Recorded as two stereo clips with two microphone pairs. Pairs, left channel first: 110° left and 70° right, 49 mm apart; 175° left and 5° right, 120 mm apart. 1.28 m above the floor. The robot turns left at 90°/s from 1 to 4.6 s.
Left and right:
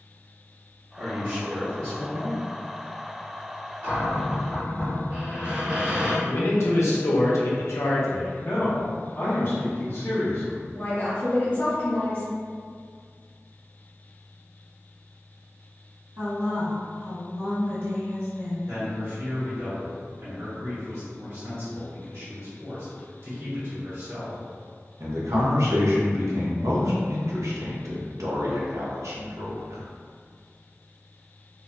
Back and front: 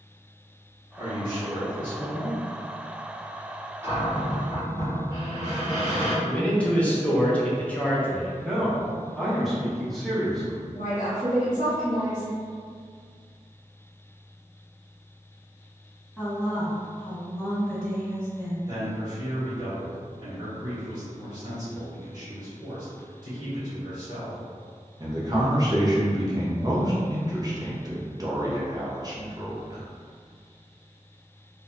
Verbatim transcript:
Are you sure of this one? Went into his store to get the charge ready. No, I am speaking seriously. Why, God forbid itself cannot. Allah, how long the day has been. Then her fear redoubled, and her grief was the more sensible because she was forced to keep it to herself. And the conversation became most interesting to Darya Alexandrovna.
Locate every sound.
1.0 s a man speaking: 125° right, 1.0 m; by 2.4 s 110° left, 1.0 m
3.8 s a cupboard door: 60° right, 1.1 m; by 6.1 s 130° right, 1.1 m
6.2 s a man speaking: 95° left, 0.6 m
8.4 s a man speaking: 90° left, 0.8 m
10.7 s a woman speaking: 165° left, 1.1 m
16.2 s a woman speaking: 100° right, 1.5 m
18.7 s a man speaking: 55° right, 1.2 m
25.0 s a man speaking: 60° right, 0.6 m